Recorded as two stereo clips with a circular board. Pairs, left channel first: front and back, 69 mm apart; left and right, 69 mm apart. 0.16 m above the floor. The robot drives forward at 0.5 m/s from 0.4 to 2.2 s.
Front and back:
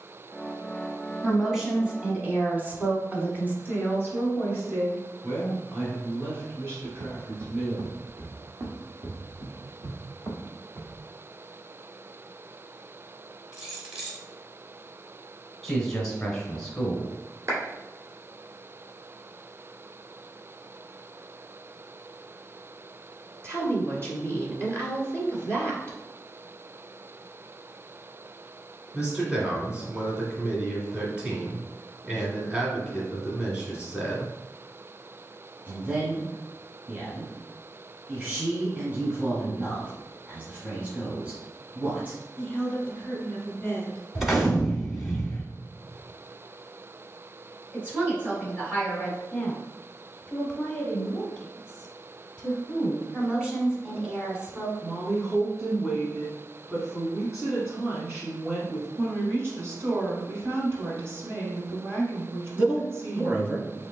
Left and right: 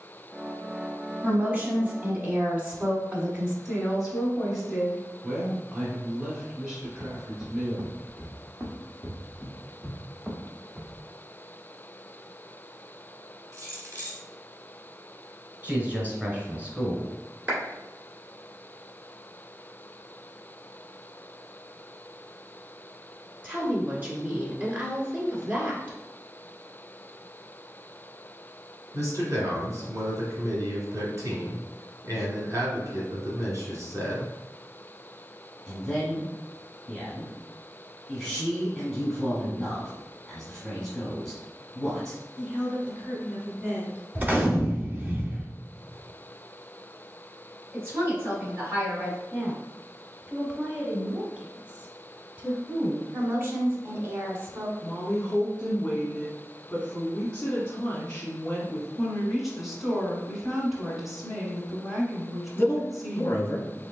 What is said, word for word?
Her motions and air spoke of the cons- Sails were hoisted. Well, I have left Mister Trafford's mill. She's just fresh from school. Tell me what you mean, and I will think of that. Mister Downs, one of the committee of thirteen, and an advocate of the mistress, said, And then, he added, if she and you fall in love, as the phrase goes, what? He held up the curtain of the bed. It swung itself into the higher right hand. To apply it in your case. To whom? Her motions and air spoke. Molly hoped and waited, but for weeks at a time she went with... When we reached the store, we found to our dismay that the wagon in which we had seen... Moreover,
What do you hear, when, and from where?
1.2 s a woman speaking: 85° right, 1.1 m; by 3.5 s 140° right, 1.2 m
3.6 s a woman speaking: 175° right, 1.7 m
5.2 s a man speaking: 165° right, 1.8 m
6.8 s footsteps: 165° right, 0.6 m; by 11.1 s 150° right, 3 m
13.5 s keys jangling: 105° right, 1.4 m
15.6 s a man speaking: 70° right, 1.1 m
17.5 s a clap: 150° right, 1.9 m
23.4 s a woman speaking: 145° right, 1.7 m
28.9 s a man speaking: 115° right, 2.0 m
35.7 s a man speaking: 160° left, 1.3 m
42.4 s a woman speaking: 110° right, 1.6 m
44.1 s a gunshot: 95° right, 0.9 m
47.7 s a woman speaking: 125° right, 1.8 m
49.3 s a woman speaking: 55° right, 1.0 m
53.1 s a woman speaking: 110° right, 1.2 m
54.8 s a woman speaking: 135° left, 1.5 m
59.0 s a woman speaking: 175° right, 1.4 m
62.6 s a man speaking: 135° left, 1.5 m